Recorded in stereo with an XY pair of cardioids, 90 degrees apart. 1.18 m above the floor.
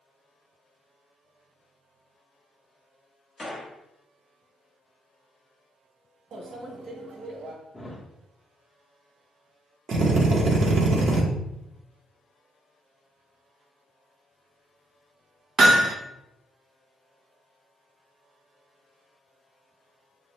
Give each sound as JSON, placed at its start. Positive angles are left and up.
{"t": 3.4, "sound": "a gunshot", "azimuth_deg": 25, "distance_m": 1.5}
{"t": 6.3, "sound": "a microwave", "azimuth_deg": -70, "distance_m": 1.1}
{"t": 7.7, "sound": "a thud", "azimuth_deg": 20, "distance_m": 1.3}
{"t": 9.9, "sound": "a drill", "azimuth_deg": -55, "distance_m": 1.4}
{"t": 15.6, "sound": "hammering", "azimuth_deg": -50, "distance_m": 1.0}